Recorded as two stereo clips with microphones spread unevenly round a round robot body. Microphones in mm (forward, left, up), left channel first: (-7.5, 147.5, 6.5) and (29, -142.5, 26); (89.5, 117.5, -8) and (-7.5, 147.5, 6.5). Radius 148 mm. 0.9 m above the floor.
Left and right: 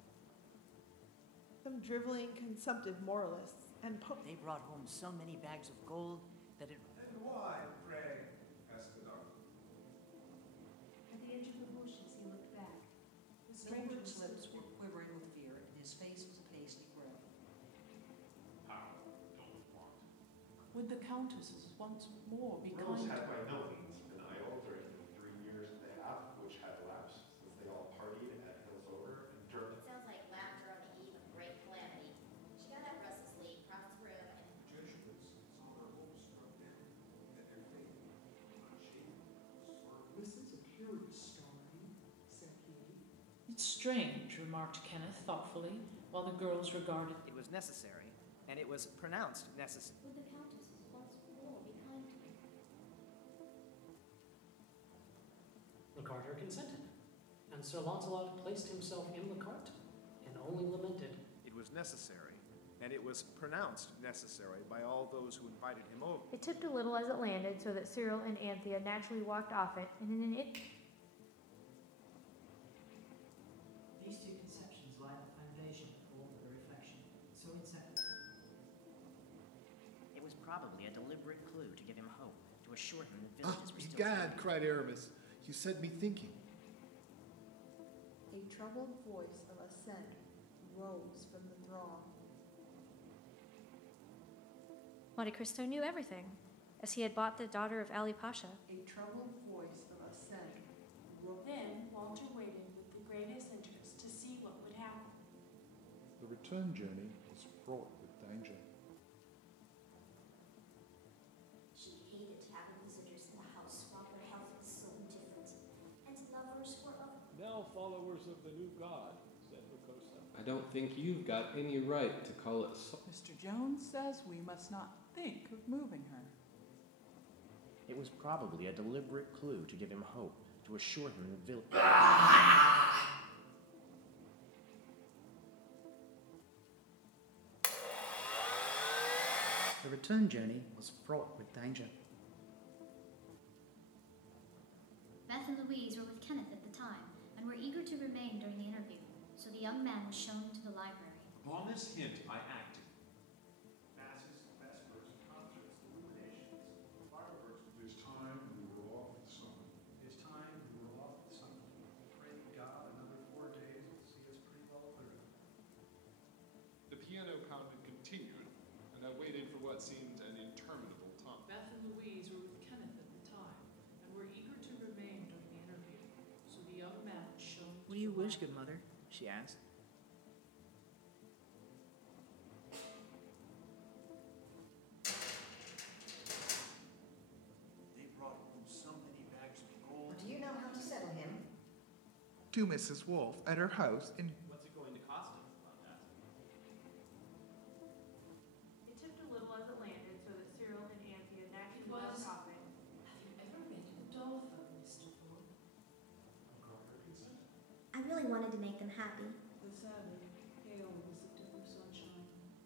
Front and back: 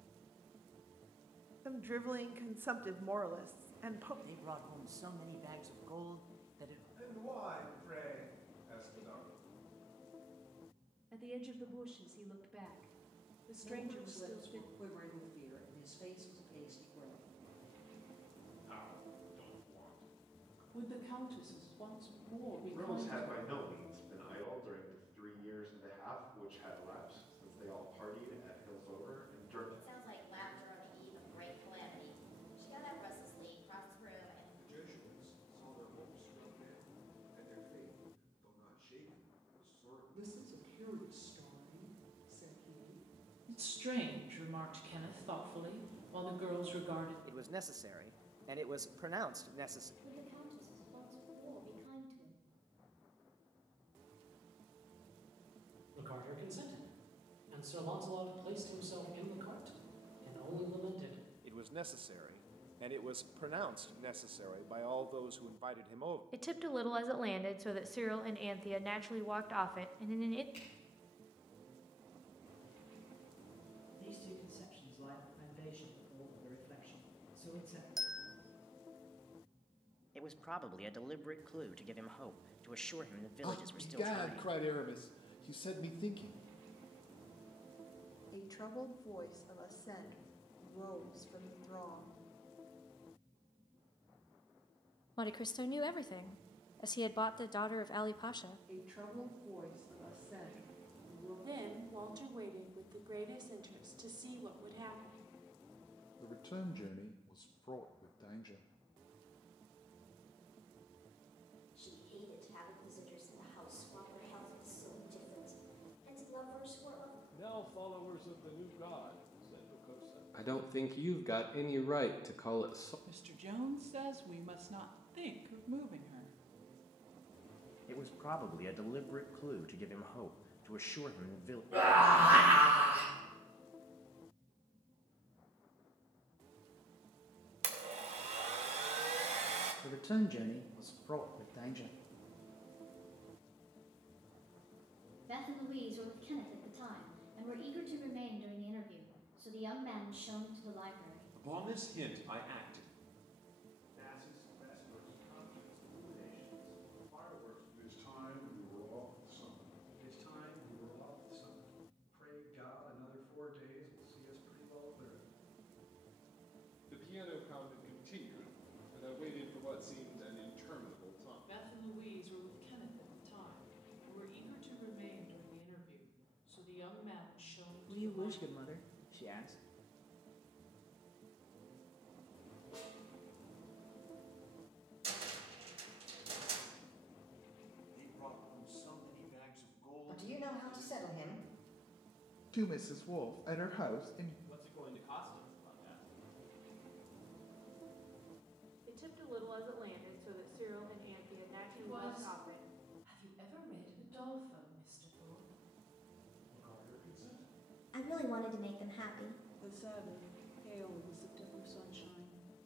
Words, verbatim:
Some driveling, consumptive moralists and po- They brought home so many bags of gold that it... And why, pray? asked the doctor. At the edge of the bushes, he looked back. The stranger's lips were quivering with fear, and his face was a pasty gray. How don't want? Would the Countesses once more be Rose had by no means been idle during the three years and a half which had elapsed since they all partied at Hillsover and during... It sounds like laughter on the eve of great calamity. She got up restlessly, crossed the room, and... The Jesuits saw their hopes run down, and their faith, though not shaken, was firm. This is a curious story, said he. It's strange, remarked Kenneth thoughtfully, while the girls regarded... It was necessary, and it was pronounced necessary. Would the Countesses once more be kind to him? The carter consented, and Sir Launcelot placed himself in the cart, and only lamented. It was necessary, and it was pronounced necessary by all those who invited him over. It tipped a little as it landed, so that Cyril and Anthea naturally walked off it, and in an it... These two conceptions lie at the foundation of all the reflection, so inseparable. It was probably a deliberate clue to give him hope, to assure him the villages oh, were still God, trying. Cried Aramis. You set me thinking. A troubled voice of assent rose from the throng. Monte Cristo knew everything, as he had bought the daughter of Ali Pasha. A troubled voice of assent rose. Then Walter waited with the greatest interest to see what would happen. The return journey was fraught with danger. She hated having visitors in the house while her health was so different, and lovers were of... Now followers of the new god, said Lucosa. I don't think you've got any right to call it so. Mister Jones says we must not think of moving her. It was probably a deliberate clue to give him hope, to assure him the village... The return journey was fraught with danger. Beth and Louise were with Kenneth at the time, and were eager to remain during the interview, so the young man was shown into the library. Upon this hint, I acted. Masses, vespers, concerts, illuminations, fireworks. It is time we were off the summit. It is time we were off the summit. Pray God, another four days will see us pretty well through. The piano concert continued, and I waited for what seemed an interminable time. Beth and Louise were with Kenneth at the time, and were eager to remain during the interview, so the young man was shown... What do you wish, good mother? She asked. They brought home so many bags of gold. Well, do you know how to settle him? To Missus Wolfe at her house in... What's it going to cost us? It tipped a little as it landed, so that Cyril and Anthea naturally left off it. Have you ever read Godolpho, Mister Thorne? I really wanted to make them happy. The Sabbath, pale with the September sunshine.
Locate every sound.
1.6 s a woman speaking: 105° left, 0.7 m
4.2 s a man speaking: straight behind, 0.6 m
7.0 s a man speaking: 105° right, 5 m
11.1 s a woman speaking: 75° left, 1.9 m
13.6 s a woman speaking: 90° right, 1.9 m
18.6 s a man speaking: 80° right, 5 m
20.7 s a woman speaking: 80° right, 1.6 m
22.7 s a man speaking: 105° right, 6.5 m
29.7 s a woman speaking: 20° right, 3 m
34.6 s a man speaking: 75° right, 8 m
40.1 s a woman speaking: 165° left, 3 m
43.5 s a woman speaking: 155° right, 1.5 m
47.2 s a man speaking: 105° left, 0.6 m
50.0 s a woman speaking: 165° left, 2.5 m
55.9 s a man speaking: 175° right, 3 m
61.4 s a man speaking: 130° left, 0.6 m
66.3 s a woman speaking: 45° left, 0.8 m
70.5 s a finger snap: 65° right, 3 m
74.0 s a man speaking: 60° right, 7 m
78.0 s a bell: 80° left, 1.0 m
80.2 s a man speaking: 65° left, 1.0 m
83.4 s a man speaking: 30° right, 0.8 m
88.3 s a woman speaking: 25° left, 1.7 m
95.2 s a woman speaking: 10° left, 0.5 m
98.7 s a woman speaking: 110° right, 2 m
101.4 s a woman speaking: 115° left, 2.5 m
106.2 s a man speaking: 20° right, 0.5 m
111.8 s a woman speaking: 65° right, 4 m
117.3 s a man speaking: 15° right, 0.7 m
120.3 s a man speaking: 30° left, 0.8 m
123.1 s a woman speaking: 175° left, 0.9 m
127.9 s a man speaking: 15° right, 0.6 m
131.7 s a scream: 115° right, 8.5 m
137.6 s a blender: straight behind, 0.8 m
139.8 s a man speaking: 45° right, 0.6 m
145.3 s a woman speaking: 135° right, 1.4 m
151.3 s a man speaking: 130° left, 1.7 m
153.9 s a man speaking: 115° right, 3 m
157.7 s a man speaking: 120° right, 5 m
159.9 s a man speaking: 60° right, 4 m
166.9 s a man speaking: 90° right, 1.5 m
171.5 s a woman speaking: 25° right, 2 m
177.9 s a man speaking: 55° right, 0.7 m
182.7 s a snare drum: 90° right, 5.5 m
185.0 s a cupboard door: 160° left, 1.5 m
187.9 s a man speaking: 40° right, 1.9 m
190.1 s a man speaking: 25° left, 3 m
192.5 s a woman speaking: 55° right, 0.6 m
194.5 s a man speaking: 30° right, 3 m
198.9 s a woman speaking: 125° left, 2.5 m
201.7 s a woman speaking: 115° right, 4 m
206.5 s a man speaking: 115° right, 4 m
207.9 s a woman speaking: 35° right, 1.3 m
209.6 s a woman speaking: 45° left, 1.6 m